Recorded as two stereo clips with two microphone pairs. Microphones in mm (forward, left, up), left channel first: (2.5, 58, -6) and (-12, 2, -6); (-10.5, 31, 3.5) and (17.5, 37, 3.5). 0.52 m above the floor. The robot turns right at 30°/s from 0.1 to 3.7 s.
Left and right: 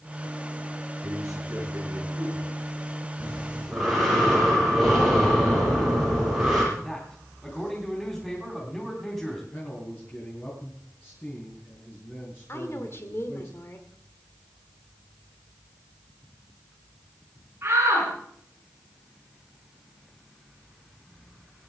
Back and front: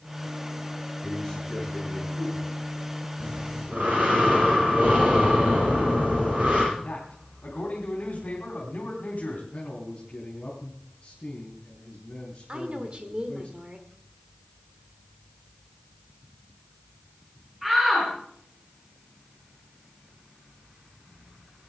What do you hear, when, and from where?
1.0 s a man speaking: 90° right, 6.5 m; by 2.5 s 45° right, 6.5 m
3.2 s breathing: 40° right, 7 m; by 6.6 s 25° right, 7 m
6.7 s a man speaking: 160° left, 3.5 m
9.5 s a man speaking: 130° left, 4 m
12.5 s a woman speaking: 60° left, 1.8 m
17.6 s a shout: 55° right, 6 m